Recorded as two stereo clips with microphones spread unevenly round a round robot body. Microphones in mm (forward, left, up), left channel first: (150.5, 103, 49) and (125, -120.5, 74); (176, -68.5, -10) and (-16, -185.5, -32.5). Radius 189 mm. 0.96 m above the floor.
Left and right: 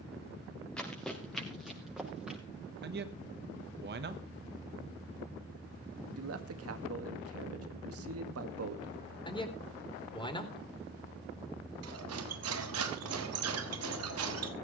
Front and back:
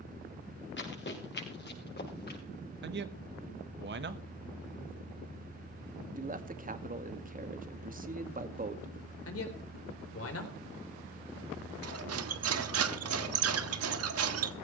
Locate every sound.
0.8 s running footsteps: 5° right, 5 m; by 2.4 s 15° right, 6 m
2.8 s a man speaking: 140° right, 1.3 m
6.2 s a man speaking: 100° right, 2 m
9.2 s a man speaking: 15° left, 4.5 m
11.8 s cutlery clinking: 140° right, 1.2 m